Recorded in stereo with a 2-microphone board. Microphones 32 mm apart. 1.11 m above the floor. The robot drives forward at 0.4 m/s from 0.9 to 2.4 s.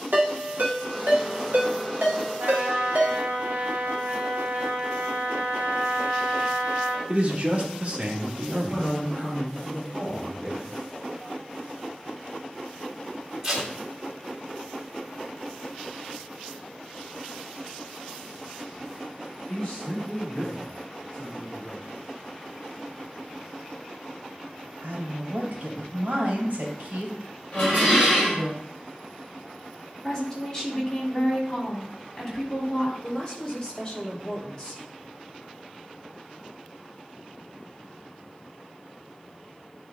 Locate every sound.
0.1 s a ringtone: 85° right, 1.5 m; by 3.1 s 65° right (ahead or behind), 1.6 m
2.4 s a trumpet: 75° right (ahead or behind), 2 m
7.1 s a man speaking: 40° right (ahead or behind), 1.4 m
8.7 s a man speaking: 55° left (ahead or behind), 3 m
13.4 s tape being pulled: 20° right (ahead or behind), 1.7 m
19.5 s a man speaking: 35° left (ahead or behind), 3 m
24.8 s a woman speaking: 75° right (ahead or behind), 2.5 m
27.5 s dishes clattering: 40° left (ahead or behind), 3.5 m
30.0 s a woman speaking: 20° left (ahead or behind), 2.5 m
33.0 s a woman speaking: 25° left (ahead or behind), 2.5 m